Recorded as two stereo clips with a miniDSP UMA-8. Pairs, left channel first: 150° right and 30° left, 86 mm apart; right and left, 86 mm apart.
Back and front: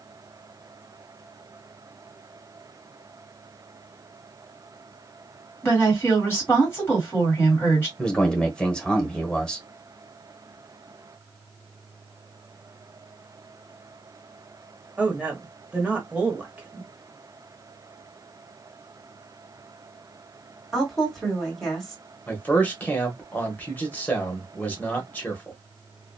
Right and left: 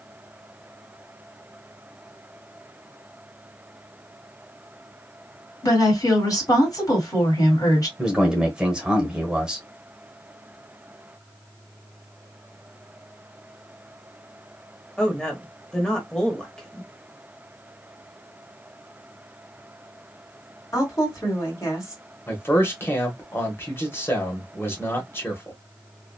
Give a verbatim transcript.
But I feel responsible for him, urged. He was going to make things hum, he was. Oh no, they're not all like him. I'll pull through, I guess. My first camp on Puget Sound was not cheerful.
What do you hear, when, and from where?
5.6 s a woman speaking: 100° right, 1.8 m
8.0 s a man speaking: 150° left, 0.9 m
15.0 s a woman speaking: 20° right, 1.0 m
20.7 s a woman speaking: 65° right, 1.6 m
22.3 s a man speaking: 110° right, 1.0 m